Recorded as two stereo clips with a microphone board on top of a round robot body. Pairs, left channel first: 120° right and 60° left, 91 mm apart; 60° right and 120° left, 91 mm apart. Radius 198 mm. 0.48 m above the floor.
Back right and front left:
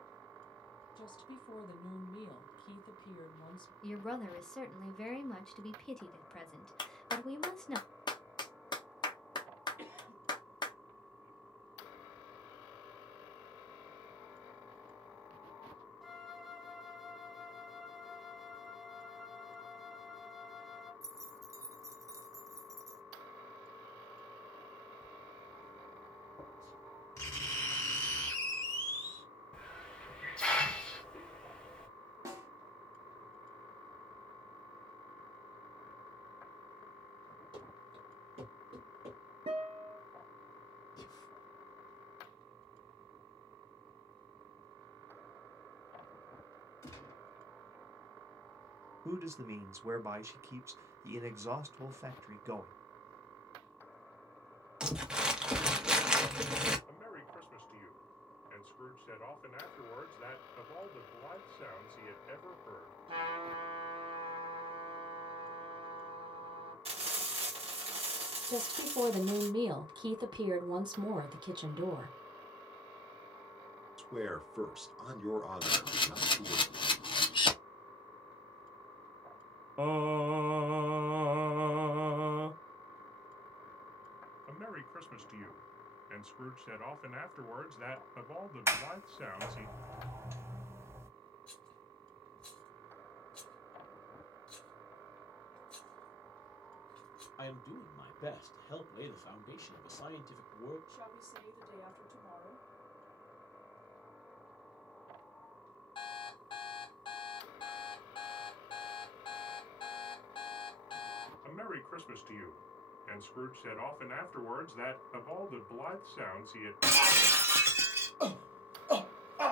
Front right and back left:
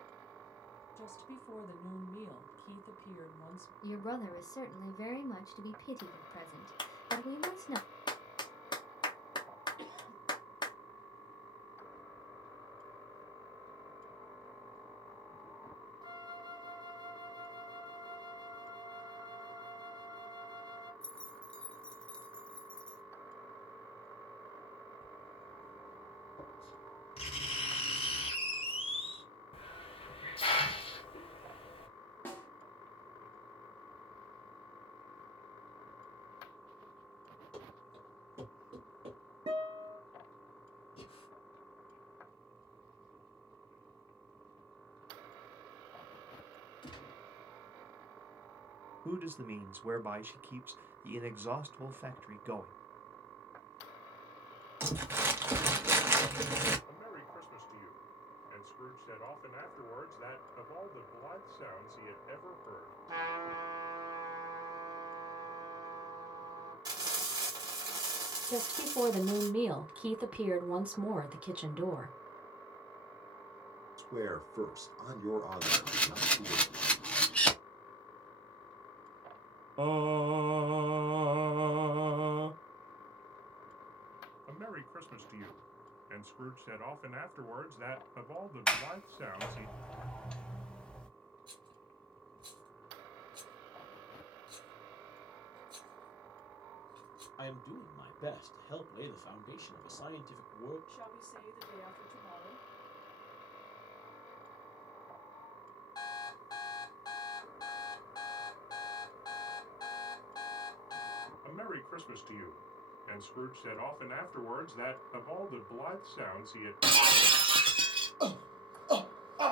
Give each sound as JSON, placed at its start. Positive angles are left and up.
{"t": 1.0, "sound": "a woman speaking", "azimuth_deg": -120, "distance_m": 1.2}
{"t": 3.8, "sound": "a woman speaking", "azimuth_deg": -40, "distance_m": 1.0}
{"t": 6.8, "sound": "a clap", "azimuth_deg": -90, "distance_m": 0.8}
{"t": 9.8, "sound": "a cough", "azimuth_deg": 120, "distance_m": 1.4}
{"t": 16.0, "sound": "a flute", "azimuth_deg": 145, "distance_m": 1.0}
{"t": 21.0, "sound": "keys jangling", "azimuth_deg": 15, "distance_m": 0.8}
{"t": 25.0, "sound": "writing", "azimuth_deg": -60, "distance_m": 1.1}
{"t": 29.5, "sound": "a hiss", "azimuth_deg": -40, "distance_m": 0.5}
{"t": 32.2, "sound": "a snare drum", "azimuth_deg": 5, "distance_m": 1.1}
{"t": 37.5, "sound": "running footsteps", "azimuth_deg": 25, "distance_m": 1.1}
{"t": 39.5, "sound": "a guitar", "azimuth_deg": 85, "distance_m": 0.6}
{"t": 41.0, "sound": "breathing", "azimuth_deg": -70, "distance_m": 0.8}
{"t": 46.8, "sound": "a gunshot", "azimuth_deg": -70, "distance_m": 1.7}
{"t": 49.0, "sound": "a man speaking", "azimuth_deg": 75, "distance_m": 0.8}
{"t": 54.8, "sound": "crumpling", "azimuth_deg": 130, "distance_m": 1.1}
{"t": 56.9, "sound": "a man speaking", "azimuth_deg": -60, "distance_m": 1.4}
{"t": 63.1, "sound": "a trumpet", "azimuth_deg": 70, "distance_m": 1.1}
{"t": 66.8, "sound": "frying", "azimuth_deg": 75, "distance_m": 0.8}
{"t": 68.5, "sound": "a woman speaking", "azimuth_deg": 45, "distance_m": 1.1}
{"t": 74.0, "sound": "a man speaking", "azimuth_deg": 145, "distance_m": 1.0}
{"t": 75.6, "sound": "a camera shutter", "azimuth_deg": -135, "distance_m": 0.7}
{"t": 79.8, "sound": "singing", "azimuth_deg": 130, "distance_m": 0.7}
{"t": 84.5, "sound": "a man speaking", "azimuth_deg": 135, "distance_m": 0.9}
{"t": 88.7, "sound": "a sliding door", "azimuth_deg": 15, "distance_m": 0.7}
{"t": 91.5, "sound": "a rattle", "azimuth_deg": 160, "distance_m": 0.9}
{"t": 97.4, "sound": "a man speaking", "azimuth_deg": -90, "distance_m": 1.1}
{"t": 100.9, "sound": "a woman speaking", "azimuth_deg": 15, "distance_m": 1.8}
{"t": 106.0, "sound": "an alarm clock", "azimuth_deg": -100, "distance_m": 0.6}
{"t": 111.4, "sound": "a man speaking", "azimuth_deg": -55, "distance_m": 1.5}
{"t": 116.8, "sound": "breaking glass", "azimuth_deg": 120, "distance_m": 0.7}
{"t": 118.2, "sound": "a shout", "azimuth_deg": 125, "distance_m": 1.1}